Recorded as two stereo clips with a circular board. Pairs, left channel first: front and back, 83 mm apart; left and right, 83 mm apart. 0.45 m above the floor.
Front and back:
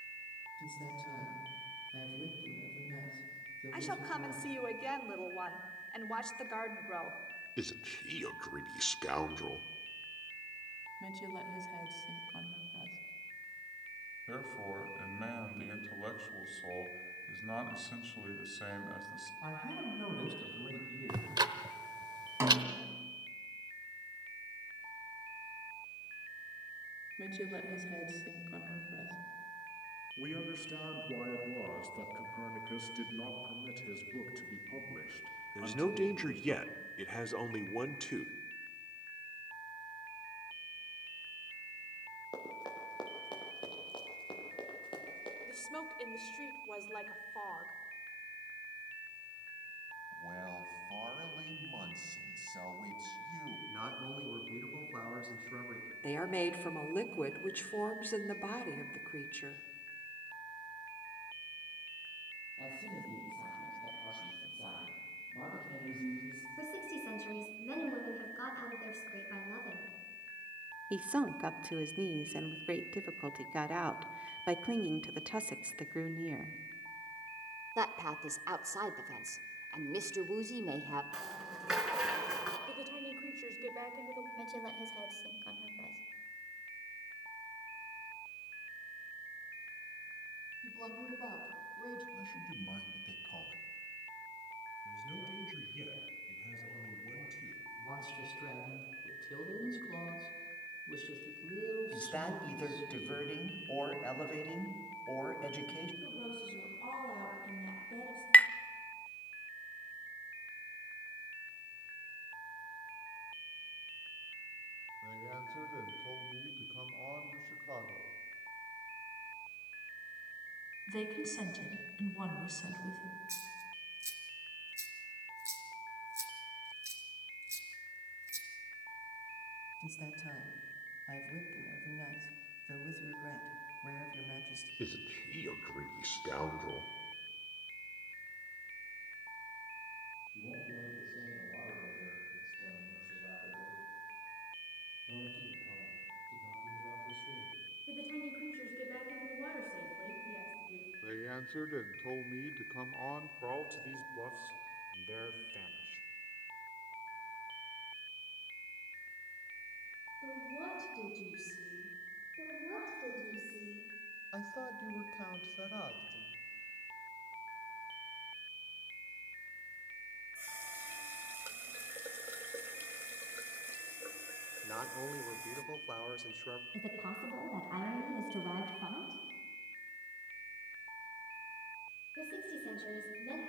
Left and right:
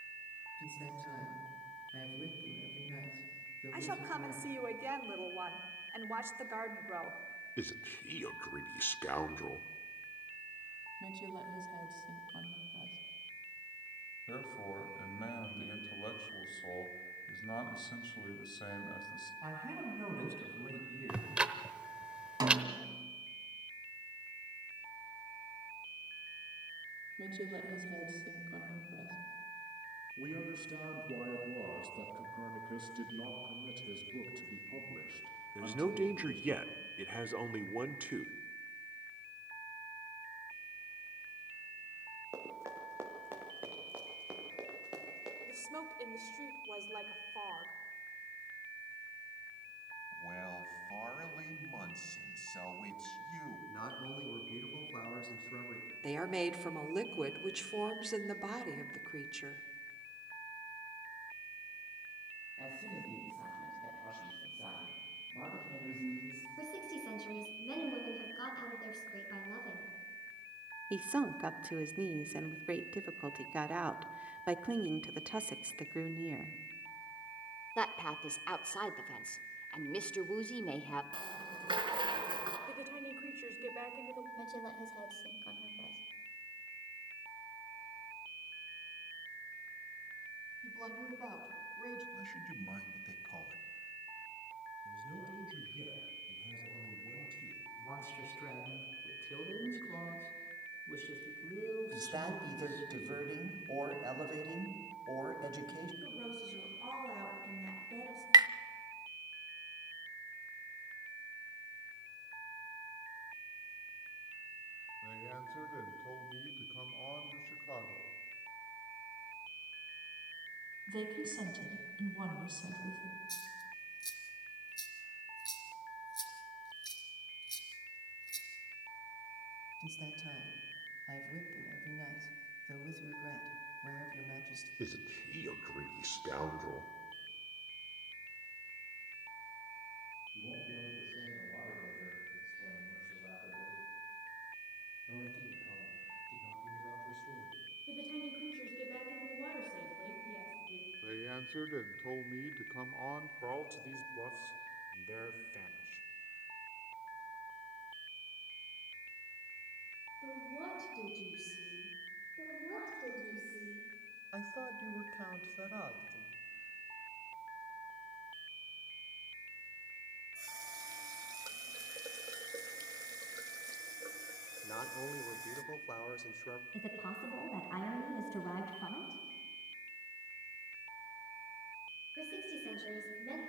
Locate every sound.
0.6 s a man speaking: 20° left, 7.5 m
3.7 s a woman speaking: 70° right, 1.3 m
7.6 s a man speaking: 80° left, 0.7 m
11.0 s a woman speaking: 90° right, 3 m
14.3 s a man speaking: 90° left, 2.5 m
19.4 s a man speaking: 30° right, 8.5 m
21.1 s ticking: 165° right, 1.1 m
22.4 s a snare drum: 120° right, 1.9 m
27.2 s a woman speaking: 90° right, 5.5 m
30.2 s a man speaking: 85° right, 5 m
35.5 s a man speaking: 65° right, 0.7 m
42.3 s running footsteps: 35° right, 4 m; by 45.4 s 5° right, 5.5 m
45.5 s a woman speaking: 80° right, 1.4 m
50.1 s a man speaking: 170° left, 2.5 m
53.7 s a man speaking: 105° left, 4.5 m
56.0 s a woman speaking: 10° right, 1.2 m
62.6 s a man speaking: 5° left, 9 m
66.6 s a woman speaking: 55° left, 5 m
70.9 s a woman speaking: 135° right, 0.8 m
77.8 s a woman speaking: 160° left, 0.9 m
81.1 s a rattle: 95° right, 3.5 m
82.7 s a woman speaking: 145° right, 2.0 m
84.4 s a woman speaking: 95° left, 2.0 m
90.6 s a woman speaking: 10° right, 3.5 m
92.1 s a man speaking: 5° left, 2 m
94.8 s a man speaking: 95° right, 7 m
97.8 s a man speaking: 30° left, 4.5 m
101.9 s a woman speaking: 75° right, 3 m
106.0 s a woman speaking: 5° right, 8 m
108.3 s tapping: 70° right, 0.5 m
115.0 s a man speaking: 140° left, 1.7 m
120.9 s a woman speaking: 85° right, 4 m
123.3 s a dropped coin: 125° left, 2.5 m
129.8 s a man speaking: 55° right, 2.5 m
134.8 s a man speaking: 60° right, 1.0 m
140.3 s a man speaking: 40° left, 8.5 m
145.1 s a man speaking: 5° left, 7.5 m
147.9 s a woman speaking: 60° left, 7.5 m
151.0 s a man speaking: 45° right, 0.7 m
153.4 s a man speaking: 130° right, 1.6 m
160.2 s a woman speaking: 45° left, 7 m
162.4 s a woman speaking: 125° left, 7 m
164.3 s a woman speaking: 35° right, 1.8 m
170.3 s a running tap: 120° right, 1.5 m
174.6 s a man speaking: 100° left, 1.0 m
176.7 s a woman speaking: 140° left, 3 m
182.2 s a woman speaking: 5° right, 7.5 m